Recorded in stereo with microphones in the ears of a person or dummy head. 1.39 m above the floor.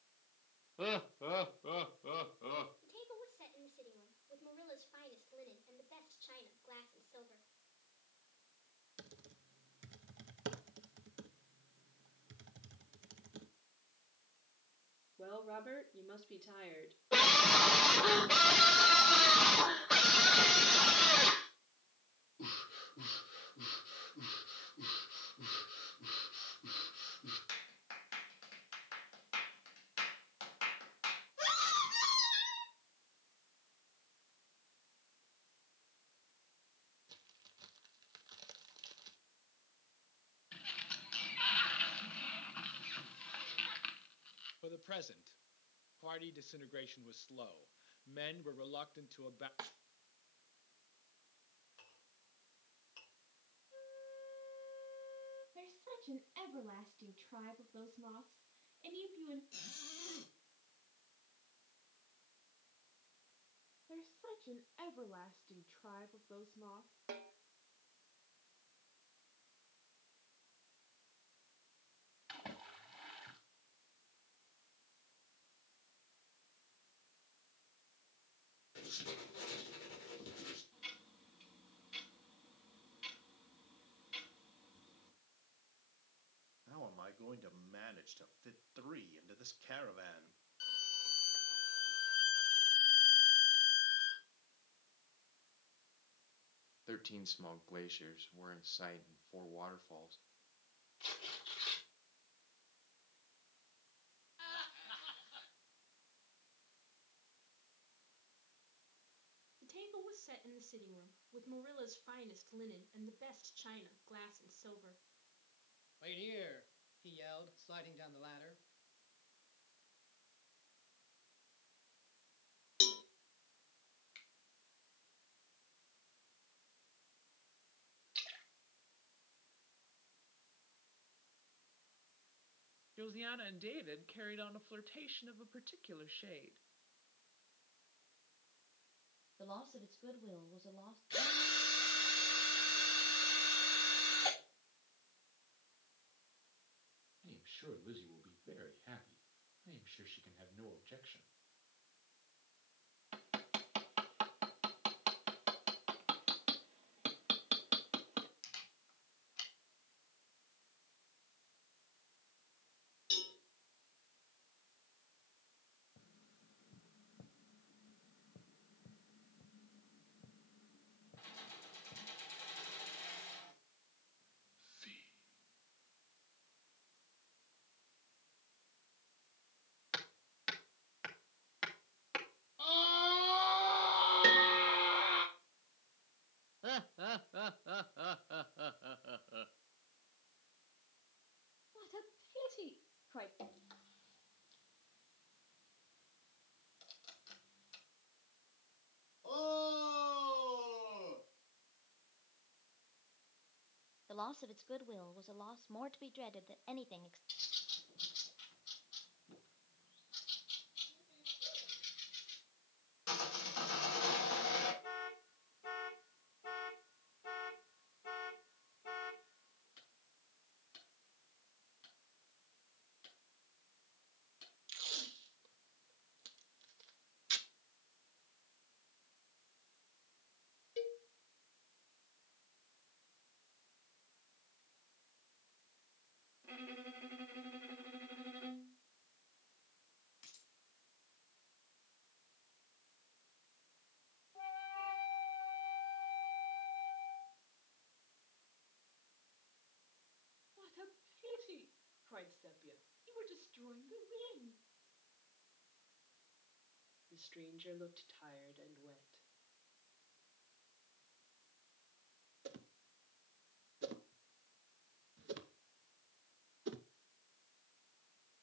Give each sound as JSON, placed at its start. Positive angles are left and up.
{"t": 0.8, "sound": "laughter", "side_deg": 0, "distance_m": 1.1}
{"t": 2.8, "sound": "a woman speaking", "side_deg": 15, "distance_m": 4.0}
{"t": 9.0, "sound": "typing on a keyboard", "side_deg": -60, "distance_m": 0.6}
{"t": 15.2, "sound": "a woman speaking", "side_deg": 5, "distance_m": 3.5}
{"t": 17.1, "sound": "a scream", "side_deg": 5, "distance_m": 0.7}
{"t": 22.4, "sound": "breathing", "side_deg": 55, "distance_m": 5.5}
{"t": 27.5, "sound": "a clap", "side_deg": 85, "distance_m": 4.0}
{"t": 31.4, "sound": "a scream", "side_deg": 80, "distance_m": 5.0}
{"t": 37.1, "sound": "a crack", "side_deg": -25, "distance_m": 0.9}
{"t": 40.5, "sound": "a sliding door", "side_deg": 5, "distance_m": 1.1}
{"t": 44.6, "sound": "a man speaking", "side_deg": 65, "distance_m": 0.7}
{"t": 49.6, "sound": "a drawer", "side_deg": -20, "distance_m": 1.0}
{"t": 51.8, "sound": "a clink", "side_deg": 65, "distance_m": 5.0}
{"t": 53.7, "sound": "a flute", "side_deg": 35, "distance_m": 0.7}
{"t": 55.5, "sound": "a woman speaking", "side_deg": -35, "distance_m": 2.0}
{"t": 59.5, "sound": "a zipper", "side_deg": 55, "distance_m": 2.5}
{"t": 63.9, "sound": "a woman speaking", "side_deg": 5, "distance_m": 0.9}
{"t": 67.1, "sound": "a snare drum", "side_deg": -60, "distance_m": 0.9}
{"t": 72.3, "sound": "a splash", "side_deg": 0, "distance_m": 4.0}
{"t": 78.8, "sound": "writing", "side_deg": 80, "distance_m": 3.5}
{"t": 80.7, "sound": "ticking", "side_deg": 5, "distance_m": 3.5}
{"t": 86.7, "sound": "a man speaking", "side_deg": -65, "distance_m": 0.9}
{"t": 90.6, "sound": "a violin", "side_deg": 75, "distance_m": 0.5}
{"t": 96.9, "sound": "a man speaking", "side_deg": 20, "distance_m": 1.3}
{"t": 101.0, "sound": "tearing paper", "side_deg": 35, "distance_m": 4.0}
{"t": 104.4, "sound": "laughter", "side_deg": 75, "distance_m": 2.5}
{"t": 109.6, "sound": "a woman speaking", "side_deg": -60, "distance_m": 1.2}
{"t": 116.0, "sound": "a man speaking", "side_deg": 65, "distance_m": 1.5}
{"t": 122.8, "sound": "a cowbell", "side_deg": 70, "distance_m": 0.9}
{"t": 124.2, "sound": "a finger snap", "side_deg": 55, "distance_m": 3.5}
{"t": 128.2, "sound": "a splash", "side_deg": -5, "distance_m": 3.0}
{"t": 133.0, "sound": "a woman speaking", "side_deg": -10, "distance_m": 0.9}
{"t": 139.4, "sound": "a woman speaking", "side_deg": 10, "distance_m": 1.5}
{"t": 141.1, "sound": "a drill", "side_deg": 25, "distance_m": 1.5}
{"t": 147.2, "sound": "a man speaking", "side_deg": -20, "distance_m": 2.5}
{"t": 153.1, "sound": "hammering", "side_deg": -35, "distance_m": 0.8}
{"t": 158.4, "sound": "a camera shutter", "side_deg": 80, "distance_m": 3.0}
{"t": 163.1, "sound": "a cowbell", "side_deg": 65, "distance_m": 7.5}
{"t": 166.0, "sound": "tapping", "side_deg": 55, "distance_m": 0.7}
{"t": 171.2, "sound": "keys jangling", "side_deg": 15, "distance_m": 3.0}
{"t": 174.2, "sound": "whispering", "side_deg": -5, "distance_m": 0.8}
{"t": 179.9, "sound": "hammering", "side_deg": 0, "distance_m": 3.0}
{"t": 182.6, "sound": "a scream", "side_deg": 20, "distance_m": 2.5}
{"t": 184.2, "sound": "a piano", "side_deg": -50, "distance_m": 0.9}
{"t": 186.6, "sound": "laughter", "side_deg": -70, "distance_m": 0.6}
{"t": 191.8, "sound": "a woman speaking", "side_deg": 20, "distance_m": 1.2}
{"t": 193.4, "sound": "dripping", "side_deg": 30, "distance_m": 2.5}
{"t": 199.2, "sound": "a shout", "side_deg": 70, "distance_m": 6.0}
{"t": 204.1, "sound": "a woman speaking", "side_deg": 0, "distance_m": 0.5}
{"t": 207.3, "sound": "a bird", "side_deg": 60, "distance_m": 5.5}
{"t": 213.1, "sound": "sawing", "side_deg": 85, "distance_m": 3.5}
{"t": 214.8, "sound": "an alarm", "side_deg": 60, "distance_m": 1.9}
{"t": 219.8, "sound": "a clunk", "side_deg": 70, "distance_m": 5.5}
{"t": 224.7, "sound": "tape being pulled", "side_deg": -60, "distance_m": 0.8}
{"t": 230.8, "sound": "a cowbell", "side_deg": 40, "distance_m": 1.2}
{"t": 236.4, "sound": "a violin", "side_deg": -10, "distance_m": 1.9}
{"t": 240.2, "sound": "a dropped coin", "side_deg": 80, "distance_m": 4.5}
{"t": 244.3, "sound": "a flute", "side_deg": 25, "distance_m": 0.8}
{"t": 250.6, "sound": "a woman speaking", "side_deg": -10, "distance_m": 3.0}
{"t": 257.1, "sound": "a woman speaking", "side_deg": -5, "distance_m": 3.0}
{"t": 262.4, "sound": "a whoosh", "side_deg": -60, "distance_m": 0.7}